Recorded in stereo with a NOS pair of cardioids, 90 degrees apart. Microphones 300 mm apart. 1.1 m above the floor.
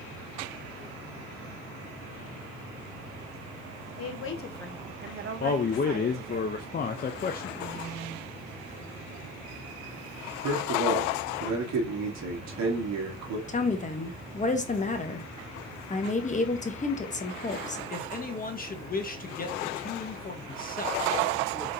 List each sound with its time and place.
4.0 s a woman speaking: 65° left, 1.2 m; by 6.4 s 70° right, 2.5 m
5.4 s a man speaking: 30° left, 0.5 m
10.4 s a man speaking: 65° right, 1.4 m
13.5 s a woman speaking: 25° left, 1.1 m
17.9 s a man speaking: 30° left, 1.2 m